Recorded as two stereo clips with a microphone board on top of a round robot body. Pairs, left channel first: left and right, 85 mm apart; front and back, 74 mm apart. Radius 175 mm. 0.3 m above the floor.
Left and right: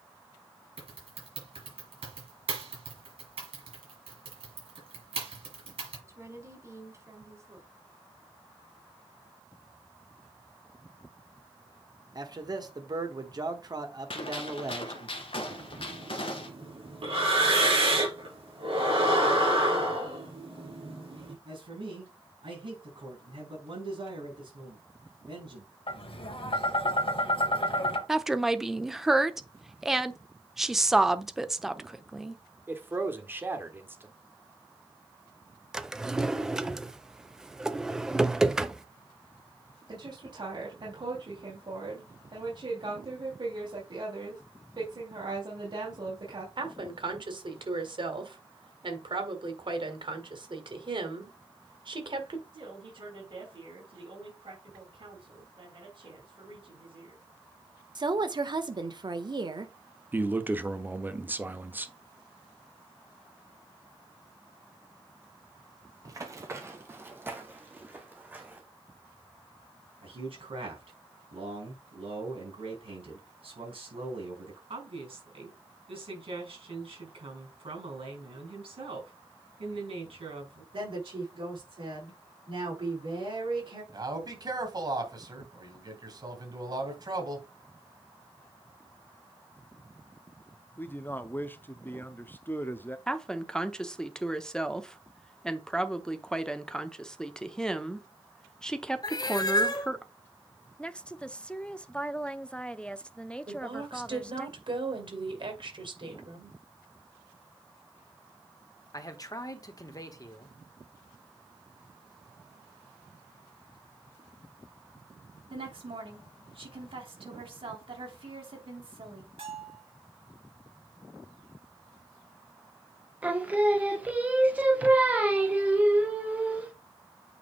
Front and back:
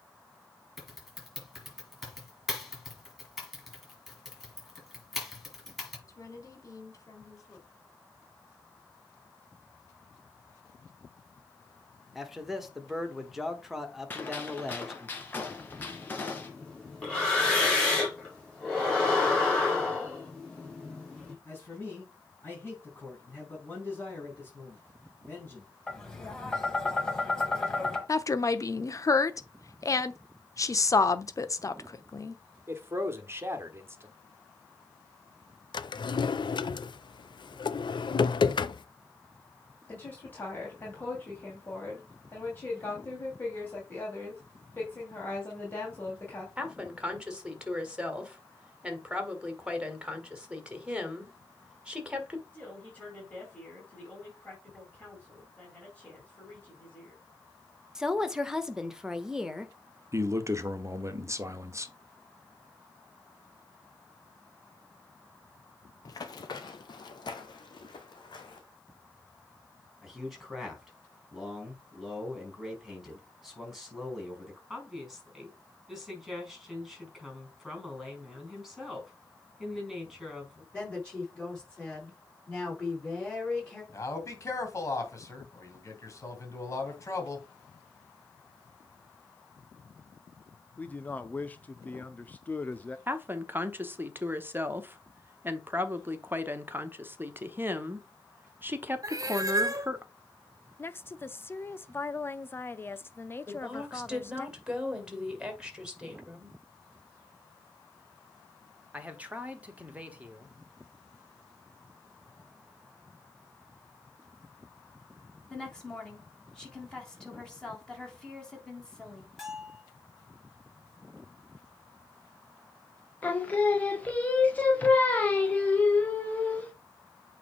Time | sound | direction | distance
0.8 | typing on a keyboard | 90° right | 5 m
6.1 | a woman speaking | 35° right | 2.5 m
12.2 | a man speaking | 95° right | 1.7 m
14.1 | a gunshot | 65° left | 1.1 m
15.5 | breathing | 75° right | 5 m
21.4 | a man speaking | 60° right | 5 m
25.9 | tapping | 80° left | 1.7 m
28.1 | a woman speaking | 5° right | 1.1 m
32.7 | a man speaking | 145° right | 1.8 m
35.7 | a drawer | 5° right | 0.6 m
39.9 | a woman speaking | 65° right | 3 m
46.6 | a woman speaking | 105° right | 2.5 m
52.5 | a man speaking | 70° right | 4.5 m
58.0 | a woman speaking | 100° right | 1.4 m
60.1 | a man speaking | 150° right | 1.2 m
66.0 | running footsteps | 40° right | 0.5 m
70.0 | a man speaking | 90° right | 4.5 m
74.7 | a woman speaking | 90° right | 5 m
80.7 | a woman speaking | 75° right | 5.5 m
83.9 | a man speaking | 50° right | 3 m
90.8 | a man speaking | 45° left | 0.9 m
93.1 | a woman speaking | 165° left | 1.2 m
99.0 | a cat meowing | 135° left | 0.5 m
100.8 | a woman speaking | 20° left | 0.9 m
103.5 | a woman speaking | 100° right | 2.5 m
108.9 | a man speaking | 115° left | 1.7 m
115.5 | a woman speaking | 80° right | 4 m
119.4 | a bell | 90° right | 5 m
123.2 | singing | 40° right | 1.6 m